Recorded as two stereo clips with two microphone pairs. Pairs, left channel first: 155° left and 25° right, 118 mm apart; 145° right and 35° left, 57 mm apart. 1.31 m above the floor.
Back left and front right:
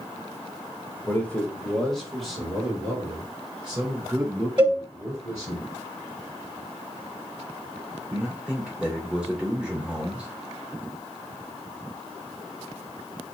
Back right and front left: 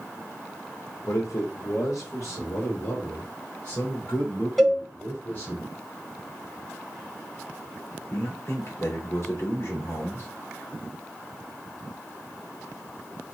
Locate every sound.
1.0 s a man speaking: 140° right, 0.9 m; by 5.6 s 105° right, 3.5 m
4.6 s a cowbell: 65° right, 1.6 m
8.1 s a man speaking: 105° right, 2.5 m